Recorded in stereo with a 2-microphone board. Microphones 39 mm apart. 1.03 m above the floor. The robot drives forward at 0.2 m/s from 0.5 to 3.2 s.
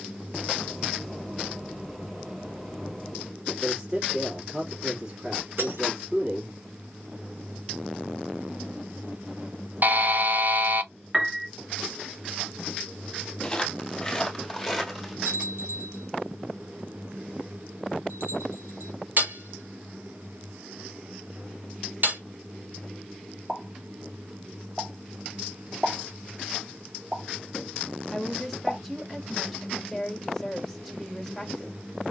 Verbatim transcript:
But a stiff gale caught the Prince's craft, which went spooning I will respect you as much as a fairy deserves to be respected.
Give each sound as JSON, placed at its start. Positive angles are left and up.
{"t": 3.6, "sound": "a man speaking", "side_deg": -25, "distance_m": 2.5}
{"t": 5.6, "sound": "breaking glass", "side_deg": -75, "distance_m": 4.0}
{"t": 9.8, "sound": "a buzzer", "side_deg": -50, "distance_m": 0.7}
{"t": 11.1, "sound": "a piano", "side_deg": -20, "distance_m": 2.0}
{"t": 13.4, "sound": "footsteps", "side_deg": 20, "distance_m": 1.6}
{"t": 15.2, "sound": "a bell", "side_deg": -75, "distance_m": 3.0}
{"t": 19.2, "sound": "hammering", "side_deg": -55, "distance_m": 2.5}
{"t": 23.5, "sound": "a pop", "side_deg": -20, "distance_m": 1.9}
{"t": 28.1, "sound": "a woman speaking", "side_deg": 5, "distance_m": 1.7}